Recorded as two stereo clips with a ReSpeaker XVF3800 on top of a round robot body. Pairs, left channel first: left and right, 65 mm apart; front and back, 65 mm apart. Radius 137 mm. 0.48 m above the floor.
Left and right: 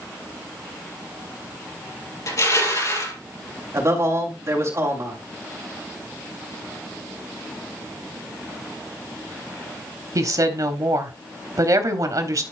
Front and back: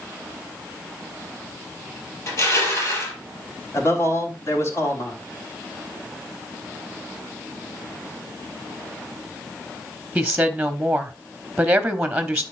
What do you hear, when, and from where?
2.3 s crushing: 55° left, 4 m
3.7 s a man speaking: 45° right, 4.5 m
10.2 s a woman speaking: 100° right, 1.5 m